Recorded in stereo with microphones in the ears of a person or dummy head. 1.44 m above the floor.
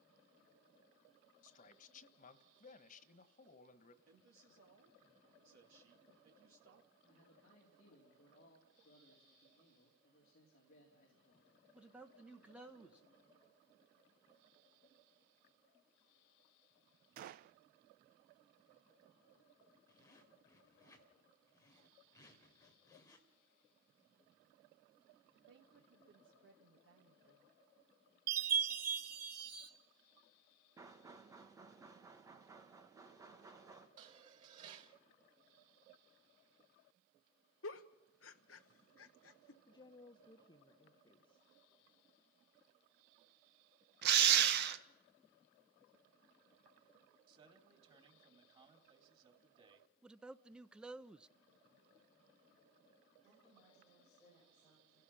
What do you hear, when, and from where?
1.4 s a man speaking: 45° left (ahead or behind), 1.4 m
4.1 s a man speaking: 65° right (ahead or behind), 3 m
7.1 s a man speaking: 50° left (ahead or behind), 4 m
11.7 s a man speaking: 5° right (ahead or behind), 1.5 m
17.2 s a gunshot: 50° right (ahead or behind), 0.5 m
19.9 s a zipper: 20° left (ahead or behind), 2.5 m
25.4 s a woman speaking: 80° right, 1.9 m
28.3 s a chime: 55° right (ahead or behind), 3 m
30.8 s knocking: 15° right (ahead or behind), 1.4 m
34.0 s dishes clattering: 45° right (ahead or behind), 4 m
37.6 s a giggle: 65° left (ahead or behind), 1.1 m
39.7 s a woman speaking: 30° left (ahead or behind), 0.8 m
44.0 s a drill: 65° right (ahead or behind), 1.4 m
47.3 s a man speaking: 35° right (ahead or behind), 3 m
50.0 s a man speaking: 5° right (ahead or behind), 0.7 m
53.2 s a woman speaking: 5° right (ahead or behind), 7.5 m